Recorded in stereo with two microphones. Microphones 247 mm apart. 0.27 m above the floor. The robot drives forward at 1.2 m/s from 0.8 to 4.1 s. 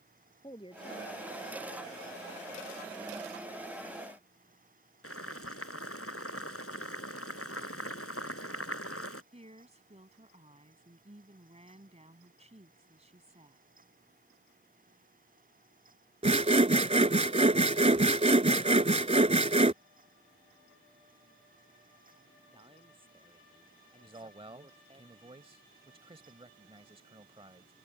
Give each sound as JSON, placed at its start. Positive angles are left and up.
{"t": 0.4, "sound": "a woman speaking", "side_deg": 20}
{"t": 5.0, "sound": "boiling", "side_deg": 65}
{"t": 9.3, "sound": "a woman speaking", "side_deg": -25}
{"t": 16.2, "sound": "sawing", "side_deg": -30}
{"t": 22.5, "sound": "a man speaking", "side_deg": -20}
{"t": 24.0, "sound": "a man speaking", "side_deg": -25}